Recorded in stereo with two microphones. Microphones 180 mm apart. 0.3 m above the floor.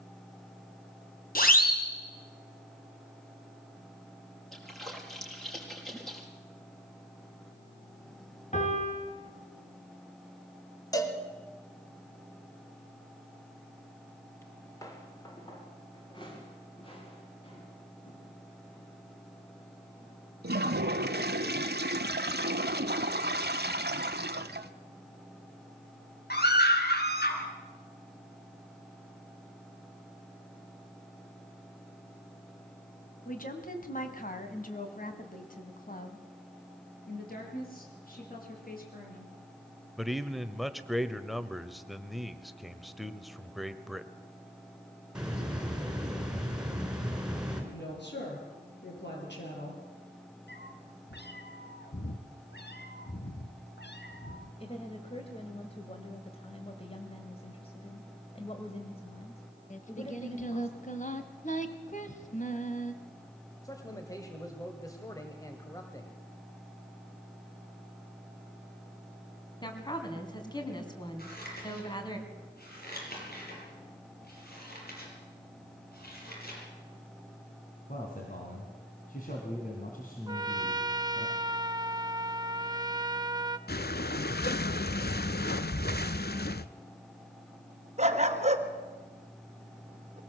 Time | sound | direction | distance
1.4 | a siren | 55° left (ahead or behind) | 2.5 m
4.5 | a splash | centre (ahead or behind) | 4 m
8.5 | a piano | 40° left (ahead or behind) | 3.5 m
10.9 | a cowbell | 20° left (ahead or behind) | 2 m
14.4 | footsteps | 15° left (ahead or behind) | 3 m
20.4 | a toilet flushing | 65° right (ahead or behind) | 0.9 m
26.3 | a scream | 65° left (ahead or behind) | 3.5 m
33.2 | a woman speaking | 50° left (ahead or behind) | 2 m
37.1 | a woman speaking | 55° left (ahead or behind) | 5.5 m
40.0 | a man speaking | centre (ahead or behind) | 0.9 m
45.1 | a hiss | 5° right (ahead or behind) | 4 m
47.7 | a woman speaking | 75° left (ahead or behind) | 8 m
50.5 | a cat meowing | 70° left (ahead or behind) | 1.4 m
54.6 | a woman speaking | 35° left (ahead or behind) | 1.8 m
59.7 | singing | 45° left (ahead or behind) | 1.2 m
63.6 | a man speaking | 20° left (ahead or behind) | 1.7 m
69.6 | a woman speaking | 25° left (ahead or behind) | 3 m
71.2 | scissors | 60° left (ahead or behind) | 6.5 m
77.9 | a man speaking | 50° left (ahead or behind) | 3 m
80.3 | a trumpet | 20° right (ahead or behind) | 0.6 m
83.7 | breathing | 65° left (ahead or behind) | 0.6 m
88.0 | a dog barking | 40° right (ahead or behind) | 1.3 m